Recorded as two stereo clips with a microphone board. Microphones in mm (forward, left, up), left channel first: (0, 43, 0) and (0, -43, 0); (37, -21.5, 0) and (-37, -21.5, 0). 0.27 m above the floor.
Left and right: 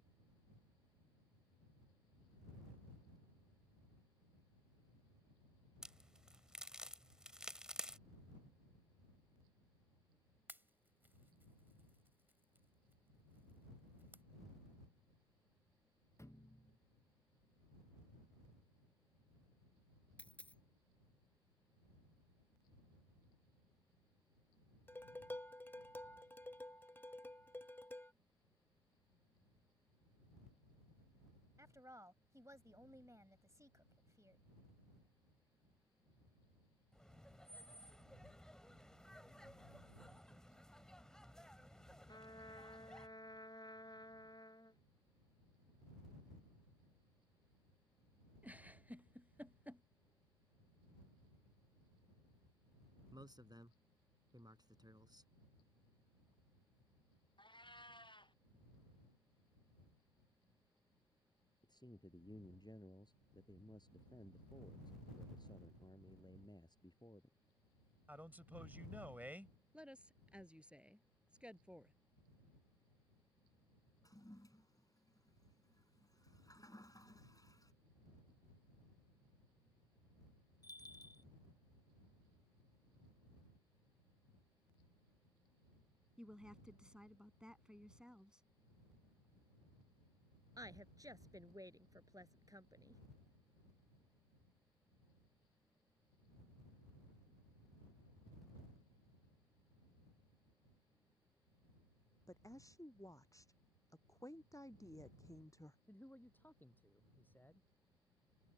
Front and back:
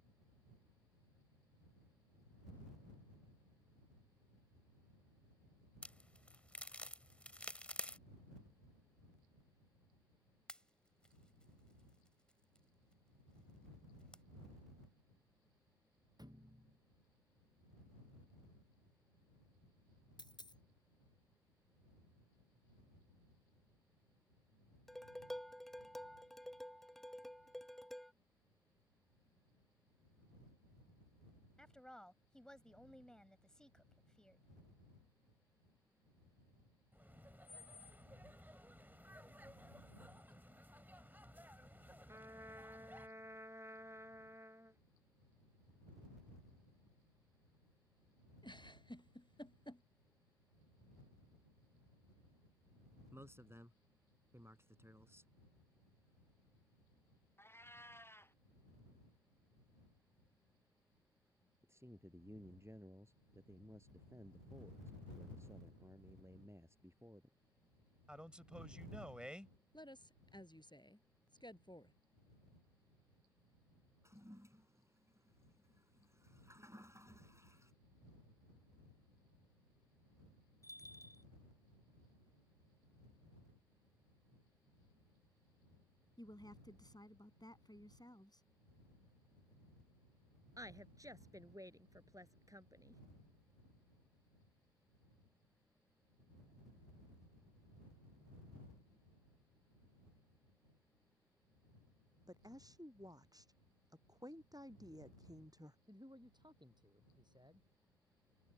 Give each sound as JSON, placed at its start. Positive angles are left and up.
{"t": 5.8, "sound": "a crack", "azimuth_deg": -25}
{"t": 10.5, "sound": "a pop", "azimuth_deg": -65}
{"t": 16.2, "sound": "a thud", "azimuth_deg": 145}
{"t": 20.2, "sound": "a dropped coin", "azimuth_deg": 15}
{"t": 24.9, "sound": "dishes clattering", "azimuth_deg": 80}
{"t": 31.6, "sound": "a woman speaking", "azimuth_deg": -75}
{"t": 36.9, "sound": "laughter", "azimuth_deg": 165}
{"t": 42.1, "sound": "a trumpet", "azimuth_deg": 125}
{"t": 48.4, "sound": "a giggle", "azimuth_deg": -20}
{"t": 53.1, "sound": "a man speaking", "azimuth_deg": -125}
{"t": 57.4, "sound": "a cat meowing", "azimuth_deg": 60}
{"t": 61.6, "sound": "a man speaking", "azimuth_deg": 125}
{"t": 68.1, "sound": "a man speaking", "azimuth_deg": -120}
{"t": 69.7, "sound": "a woman speaking", "azimuth_deg": -15}
{"t": 74.0, "sound": "a toilet flushing", "azimuth_deg": 130}
{"t": 80.6, "sound": "a bell", "azimuth_deg": 45}
{"t": 86.2, "sound": "a woman speaking", "azimuth_deg": -10}
{"t": 90.6, "sound": "a woman speaking", "azimuth_deg": -140}
{"t": 102.3, "sound": "a woman speaking", "azimuth_deg": 140}
{"t": 105.9, "sound": "a man speaking", "azimuth_deg": 160}